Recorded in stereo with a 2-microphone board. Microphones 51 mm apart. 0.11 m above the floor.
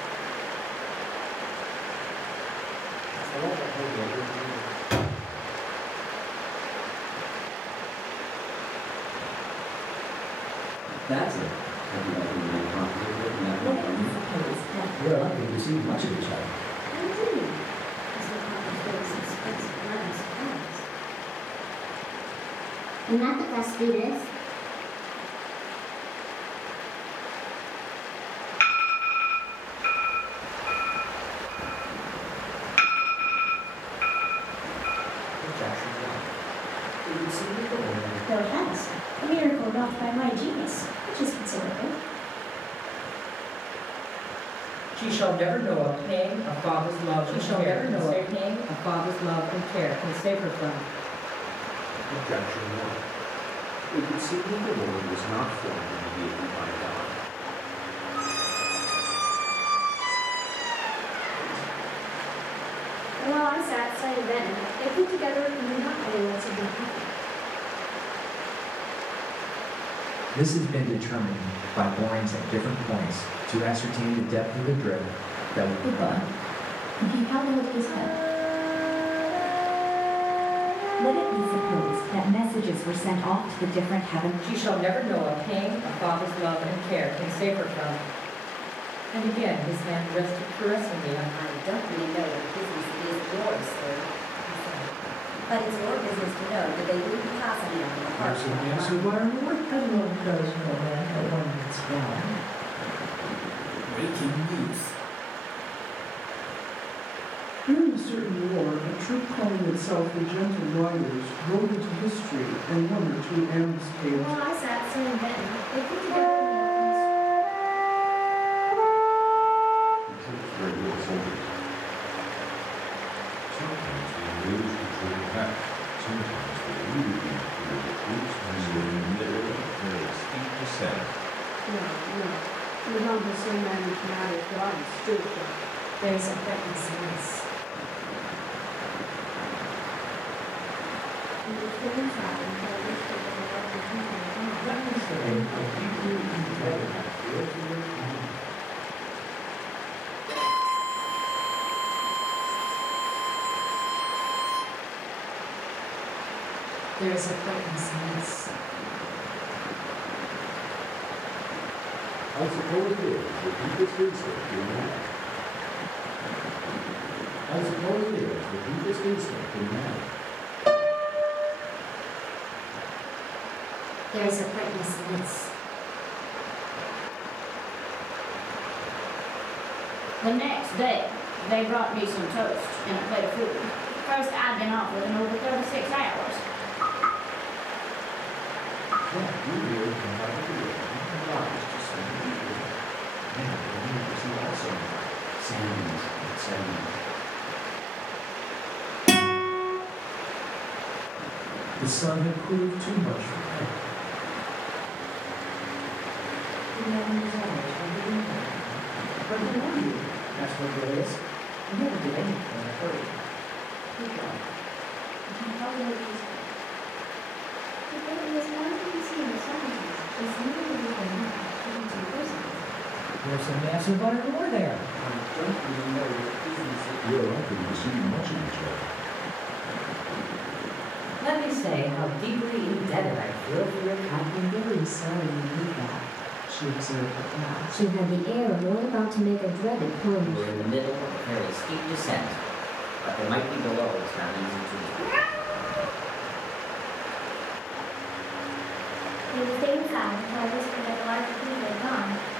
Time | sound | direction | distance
3.1 | a man speaking | 25° left (ahead or behind) | 1.6 m
4.9 | a door slam | 10° right (ahead or behind) | 1.2 m
11.1 | a man speaking | 15° left (ahead or behind) | 1.5 m
13.6 | a woman speaking | 25° left (ahead or behind) | 1.3 m
15.0 | a man speaking | 30° right (ahead or behind) | 1.6 m
16.9 | a woman speaking | 25° left (ahead or behind) | 1.5 m
23.1 | a woman speaking | 15° left (ahead or behind) | 1.9 m
28.6 | an alarm | 55° left (ahead or behind) | 1.4 m
35.4 | a man speaking | 5° left (ahead or behind) | 2.0 m
38.3 | a woman speaking | 50° right (ahead or behind) | 2.0 m
45.0 | a woman speaking | 10° right (ahead or behind) | 1.4 m
47.3 | a woman speaking | 10° right (ahead or behind) | 1.3 m
52.1 | a man speaking | 40° right (ahead or behind) | 1.4 m
58.1 | a squeak | 55° left (ahead or behind) | 1.2 m
63.2 | a woman speaking | 25° right (ahead or behind) | 1.8 m
65.6 | a woman speaking | 15° right (ahead or behind) | 1.8 m
70.3 | a man speaking | 20° left (ahead or behind) | 1.5 m
75.8 | a woman speaking | 45° left (ahead or behind) | 1.8 m
77.8 | a flute | 10° left (ahead or behind) | 1.1 m
81.0 | a woman speaking | 25° left (ahead or behind) | 1.1 m
84.4 | a woman speaking | 15° right (ahead or behind) | 1.6 m
91.3 | a woman speaking | centre (ahead or behind) | 1.8 m
98.2 | a man speaking | 5° left (ahead or behind) | 1.2 m
99.7 | a woman speaking | 25° left (ahead or behind) | 1.4 m
103.9 | a man speaking | 30° right (ahead or behind) | 1.2 m
107.7 | a woman speaking | 25° left (ahead or behind) | 1.4 m
114.1 | a woman speaking | 10° right (ahead or behind) | 1.6 m
116.1 | a flute | 40° right (ahead or behind) | 1.3 m
120.1 | a man speaking | 30° right (ahead or behind) | 1.7 m
123.5 | a man speaking | 10° left (ahead or behind) | 1.9 m
128.5 | a man speaking | 10° left (ahead or behind) | 2.0 m
131.7 | a woman speaking | 35° right (ahead or behind) | 1.5 m
136.0 | a woman speaking | 30° right (ahead or behind) | 1.9 m
141.5 | a woman speaking | 15° right (ahead or behind) | 1.6 m
144.6 | a man speaking | 35° left (ahead or behind) | 2.0 m
150.3 | a violin | 20° right (ahead or behind) | 1.6 m
157.0 | a woman speaking | centre (ahead or behind) | 1.1 m
162.3 | a man speaking | 15° right (ahead or behind) | 1.3 m
167.5 | a man speaking | centre (ahead or behind) | 1.2 m
170.7 | a piano | 5° right (ahead or behind) | 0.6 m
174.1 | a woman speaking | 20° right (ahead or behind) | 1.1 m
180.2 | a woman speaking | 20° right (ahead or behind) | 1.8 m
186.8 | knocking | 35° right (ahead or behind) | 1.7 m
189.1 | a man speaking | 30° right (ahead or behind) | 1.4 m
195.4 | a man speaking | 30° left (ahead or behind) | 1.7 m
199.1 | a guitar | 5° right (ahead or behind) | 1.8 m
201.8 | a woman speaking | 40° left (ahead or behind) | 2 m
206.8 | a woman speaking | 35° right (ahead or behind) | 2 m
209.3 | a man speaking | 40° right (ahead or behind) | 2 m
214.0 | a woman speaking | 45° right (ahead or behind) | 1.8 m
217.9 | a woman speaking | 25° right (ahead or behind) | 1.8 m
223.2 | a man speaking | 30° left (ahead or behind) | 1.7 m
225.0 | a woman speaking | 5° left (ahead or behind) | 1.7 m
227.0 | a man speaking | 15° left (ahead or behind) | 1.2 m
231.2 | a man speaking | 15° right (ahead or behind) | 1.8 m
234.3 | a woman speaking | 20° right (ahead or behind) | 1.1 m
237.7 | a woman speaking | 10° left (ahead or behind) | 1.4 m
240.2 | a man speaking | 20° left (ahead or behind) | 1.4 m
245.0 | a cat meowing | 15° right (ahead or behind) | 1.1 m
249.3 | a woman speaking | 30° left (ahead or behind) | 1.5 m